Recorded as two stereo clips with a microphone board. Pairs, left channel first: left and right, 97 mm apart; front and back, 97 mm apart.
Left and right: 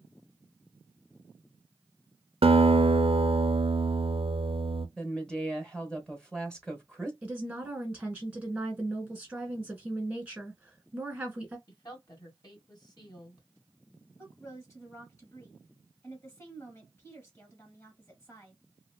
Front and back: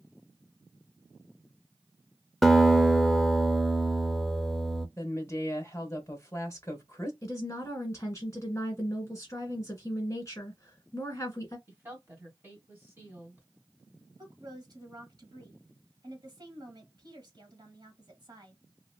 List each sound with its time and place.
2.4 s a guitar: 90° right, 0.5 m
5.0 s a woman speaking: 20° left, 1.4 m
7.2 s a woman speaking: 15° right, 1.7 m
11.7 s a woman speaking: 120° left, 2.5 m
14.2 s a woman speaking: 145° left, 1.9 m